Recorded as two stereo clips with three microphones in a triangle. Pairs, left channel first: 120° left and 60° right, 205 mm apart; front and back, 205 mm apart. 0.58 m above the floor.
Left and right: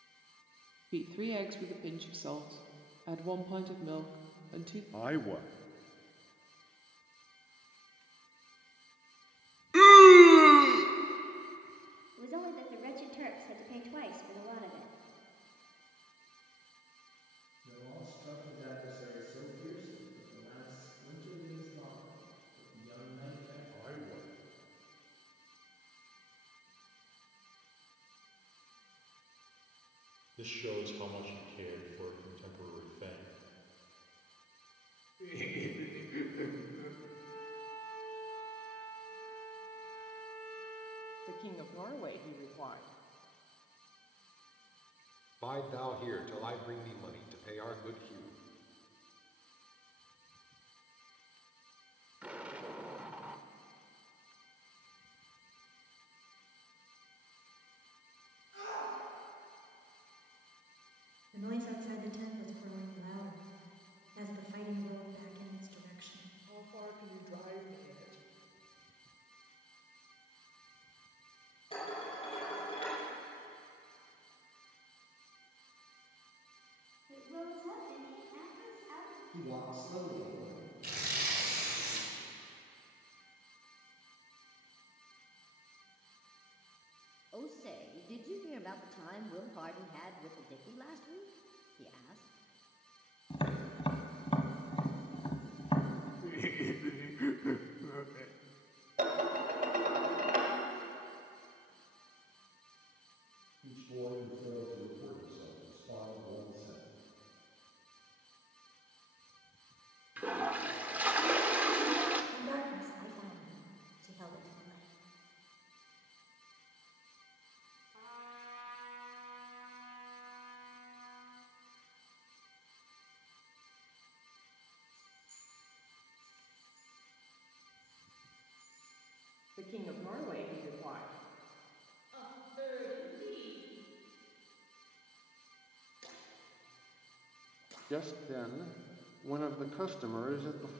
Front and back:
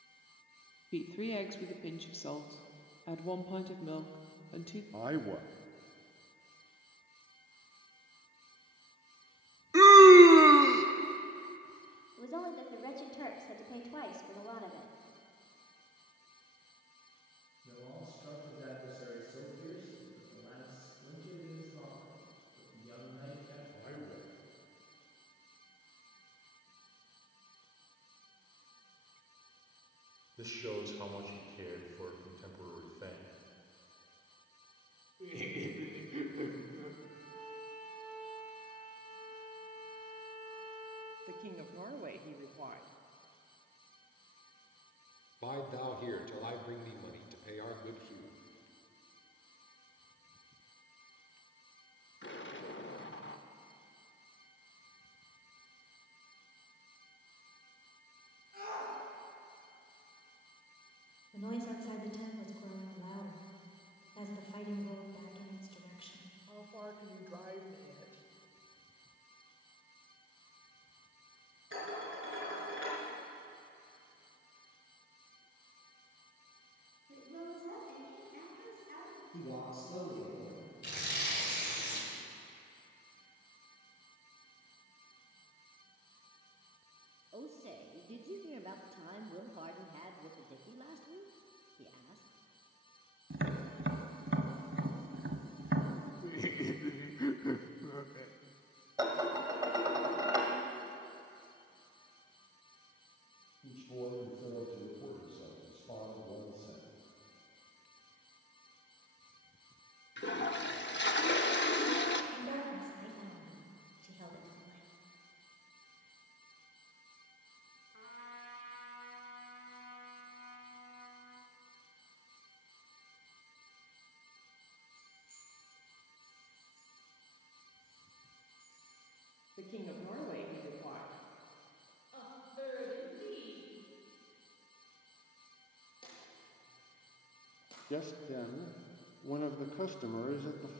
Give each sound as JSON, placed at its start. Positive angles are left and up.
{"t": 0.9, "sound": "a woman speaking", "azimuth_deg": -25, "distance_m": 0.7}
{"t": 4.9, "sound": "a man speaking", "azimuth_deg": -170, "distance_m": 0.6}
{"t": 9.7, "sound": "a scream", "azimuth_deg": -145, "distance_m": 0.7}
{"t": 12.2, "sound": "a woman speaking", "azimuth_deg": -60, "distance_m": 1.4}
{"t": 17.6, "sound": "a man speaking", "azimuth_deg": -95, "distance_m": 6.5}
{"t": 23.7, "sound": "a man speaking", "azimuth_deg": 15, "distance_m": 2.0}
{"t": 30.4, "sound": "a man speaking", "azimuth_deg": -110, "distance_m": 2.0}
{"t": 35.2, "sound": "laughter", "azimuth_deg": 130, "distance_m": 1.8}
{"t": 37.0, "sound": "a violin", "azimuth_deg": 45, "distance_m": 2.5}
{"t": 41.3, "sound": "a woman speaking", "azimuth_deg": 175, "distance_m": 0.9}
{"t": 45.4, "sound": "a man speaking", "azimuth_deg": 40, "distance_m": 1.4}
{"t": 52.2, "sound": "an explosion", "azimuth_deg": 20, "distance_m": 0.8}
{"t": 58.5, "sound": "a shout", "azimuth_deg": 140, "distance_m": 7.0}
{"t": 61.3, "sound": "a woman speaking", "azimuth_deg": -60, "distance_m": 2.5}
{"t": 66.5, "sound": "a woman speaking", "azimuth_deg": -100, "distance_m": 2.0}
{"t": 71.7, "sound": "dishes clattering", "azimuth_deg": 180, "distance_m": 6.0}
{"t": 77.1, "sound": "a woman speaking", "azimuth_deg": -140, "distance_m": 5.5}
{"t": 79.3, "sound": "a man speaking", "azimuth_deg": -40, "distance_m": 6.5}
{"t": 80.8, "sound": "tearing paper", "azimuth_deg": -25, "distance_m": 2.5}
{"t": 87.3, "sound": "a woman speaking", "azimuth_deg": -155, "distance_m": 0.9}
{"t": 93.3, "sound": "tapping", "azimuth_deg": -175, "distance_m": 1.1}
{"t": 96.2, "sound": "laughter", "azimuth_deg": 55, "distance_m": 0.6}
{"t": 99.0, "sound": "dishes clattering", "azimuth_deg": -110, "distance_m": 1.8}
{"t": 103.6, "sound": "a man speaking", "azimuth_deg": -60, "distance_m": 2.5}
{"t": 110.2, "sound": "a toilet flushing", "azimuth_deg": 20, "distance_m": 0.8}
{"t": 112.3, "sound": "a woman speaking", "azimuth_deg": -135, "distance_m": 2.5}
{"t": 117.9, "sound": "a trumpet", "azimuth_deg": 0, "distance_m": 1.8}
{"t": 124.9, "sound": "keys jangling", "azimuth_deg": 85, "distance_m": 4.5}
{"t": 129.6, "sound": "a woman speaking", "azimuth_deg": 20, "distance_m": 1.6}
{"t": 132.1, "sound": "a woman speaking", "azimuth_deg": -40, "distance_m": 2.5}
{"t": 136.0, "sound": "a drawer", "azimuth_deg": -65, "distance_m": 6.0}
{"t": 137.9, "sound": "a man speaking", "azimuth_deg": 25, "distance_m": 0.9}